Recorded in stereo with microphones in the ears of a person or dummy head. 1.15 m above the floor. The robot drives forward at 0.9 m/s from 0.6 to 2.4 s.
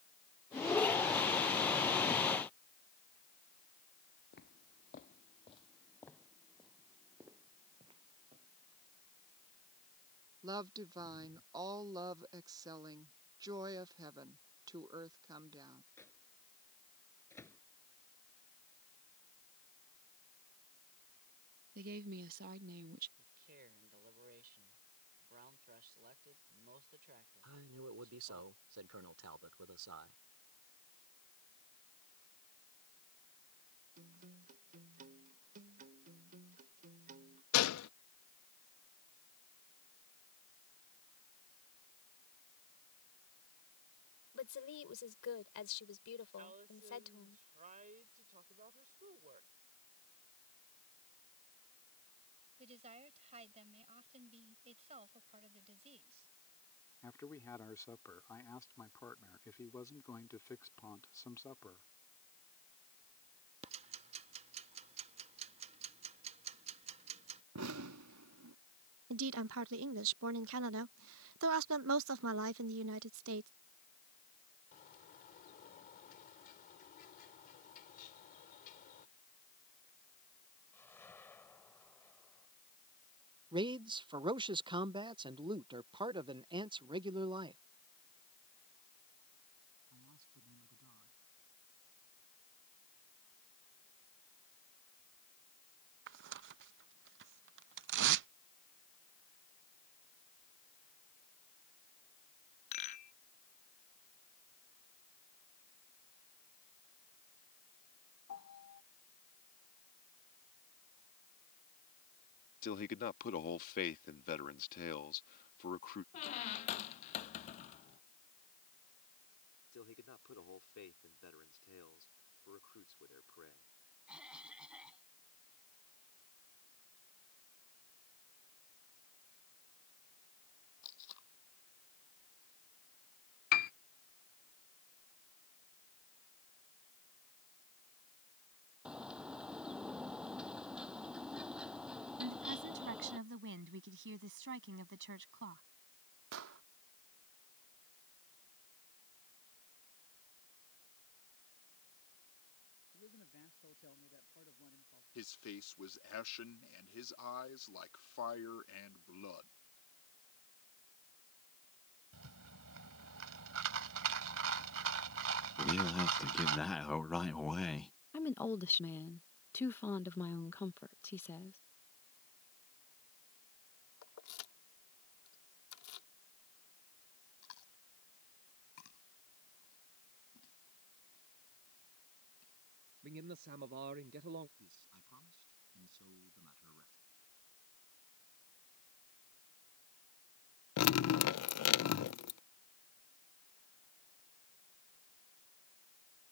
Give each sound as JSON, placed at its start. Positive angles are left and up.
{"t": 4.3, "sound": "footsteps", "side_deg": 55}
{"t": 10.4, "sound": "a woman speaking", "side_deg": -20}
{"t": 16.0, "sound": "a microwave", "side_deg": 15}
{"t": 21.8, "sound": "a woman speaking", "side_deg": -50}
{"t": 23.2, "sound": "a man speaking", "side_deg": -50}
{"t": 27.4, "sound": "a man speaking", "side_deg": -75}
{"t": 34.0, "sound": "a guitar", "side_deg": -35}
{"t": 37.5, "sound": "a gunshot", "side_deg": 80}
{"t": 44.3, "sound": "a woman speaking", "side_deg": 75}
{"t": 46.4, "sound": "a woman speaking", "side_deg": -35}
{"t": 52.6, "sound": "a woman speaking", "side_deg": -35}
{"t": 57.0, "sound": "a man speaking", "side_deg": 15}
{"t": 63.6, "sound": "ticking", "side_deg": -35}
{"t": 67.5, "sound": "an explosion", "side_deg": -80}
{"t": 69.1, "sound": "a woman speaking", "side_deg": -70}
{"t": 74.7, "sound": "a bird", "side_deg": 45}
{"t": 80.7, "sound": "a whoosh", "side_deg": 15}
{"t": 83.5, "sound": "a man speaking", "side_deg": -20}
{"t": 89.9, "sound": "a man speaking", "side_deg": -70}
{"t": 96.1, "sound": "tearing paper", "side_deg": -50}
{"t": 102.7, "sound": "a rattle", "side_deg": 35}
{"t": 108.3, "sound": "a piano", "side_deg": 85}
{"t": 112.6, "sound": "a man speaking", "side_deg": 45}
{"t": 116.1, "sound": "a squeak", "side_deg": 40}
{"t": 119.7, "sound": "a man speaking", "side_deg": 85}
{"t": 124.1, "sound": "a cough", "side_deg": -5}
{"t": 130.8, "sound": "tape being pulled", "side_deg": 70}
{"t": 133.5, "sound": "a piano", "side_deg": 45}
{"t": 138.8, "sound": "a bird", "side_deg": -5}
{"t": 142.2, "sound": "a woman speaking", "side_deg": -55}
{"t": 146.3, "sound": "an explosion", "side_deg": -60}
{"t": 152.9, "sound": "a man speaking", "side_deg": 75}
{"t": 155.2, "sound": "a man speaking", "side_deg": 75}
{"t": 162.1, "sound": "a rattle", "side_deg": -75}
{"t": 165.6, "sound": "a man speaking", "side_deg": 0}
{"t": 168.1, "sound": "a woman speaking", "side_deg": 10}
{"t": 174.0, "sound": "keys jangling", "side_deg": 75}
{"t": 177.4, "sound": "chewing", "side_deg": 55}
{"t": 183.0, "sound": "a man speaking", "side_deg": -50}
{"t": 184.6, "sound": "a man speaking", "side_deg": -85}
{"t": 190.8, "sound": "dripping", "side_deg": 70}